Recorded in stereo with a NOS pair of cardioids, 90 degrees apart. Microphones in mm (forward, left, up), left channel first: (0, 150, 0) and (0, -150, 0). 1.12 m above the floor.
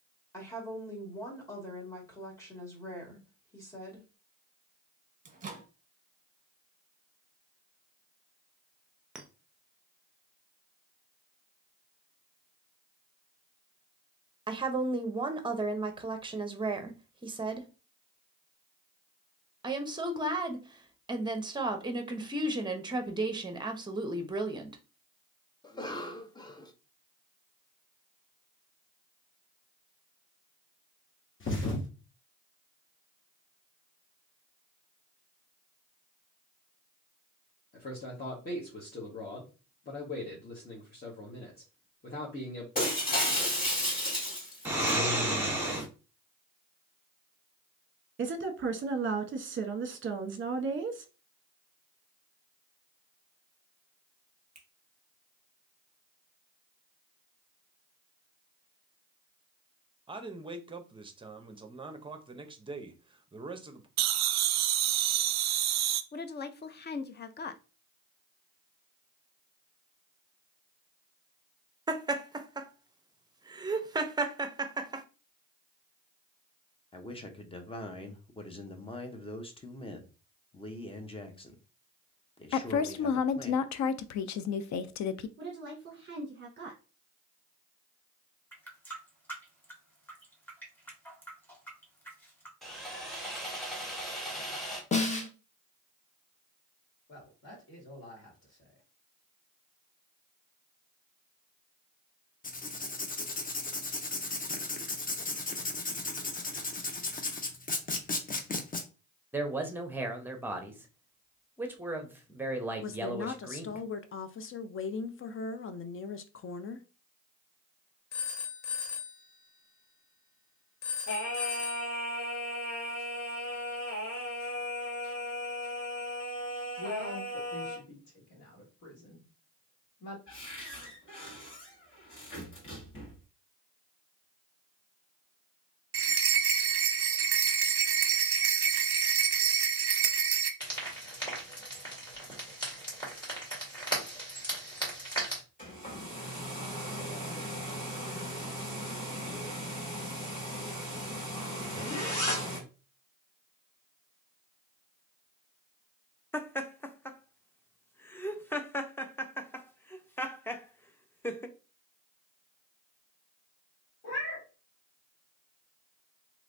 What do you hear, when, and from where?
0.3 s a woman speaking: 10° left, 2.0 m
5.2 s a microwave: 25° right, 1.2 m
9.2 s a clink: straight ahead, 0.8 m
14.5 s a woman speaking: 15° right, 0.8 m
19.6 s a woman speaking: 15° right, 0.9 m
25.6 s a cough: 15° left, 0.8 m
31.4 s a thud: 45° left, 1.1 m
37.7 s a man speaking: 30° left, 1.4 m
42.8 s breaking glass: 30° left, 2.5 m
44.6 s snoring: 5° right, 1.6 m
48.2 s a woman speaking: 40° right, 1.0 m
54.5 s a finger snap: 25° right, 1.7 m
60.1 s a man speaking: 15° right, 0.8 m
64.0 s laughter: 65° right, 0.5 m
66.1 s a woman speaking: 35° left, 0.6 m
71.9 s laughter: 15° right, 0.6 m
76.9 s a man speaking: 20° left, 0.8 m
82.5 s a woman speaking: 65° left, 0.5 m
85.4 s a woman speaking: 35° right, 1.1 m
88.5 s a running tap: 5° left, 1.5 m
92.6 s sawing: straight ahead, 1.3 m
94.9 s a snare drum: 25° left, 0.9 m
97.1 s a man speaking: 45° left, 2.5 m
102.4 s writing: 30° left, 0.8 m
109.3 s a man speaking: 5° right, 1.0 m
112.8 s a woman speaking: 45° left, 0.6 m
118.1 s a phone ringing: 65° left, 0.9 m
121.1 s singing: 60° left, 2.0 m
126.8 s a woman speaking: 65° left, 2.0 m
130.3 s a cupboard door: 45° left, 2.5 m
135.9 s a bell: 50° right, 0.7 m
140.6 s frying: 15° left, 2 m
145.6 s a hair dryer: 25° left, 2.5 m
151.6 s a zipper: 30° left, 2.5 m
156.3 s laughter: 5° left, 0.6 m
164.0 s a cat meowing: 60° left, 1.2 m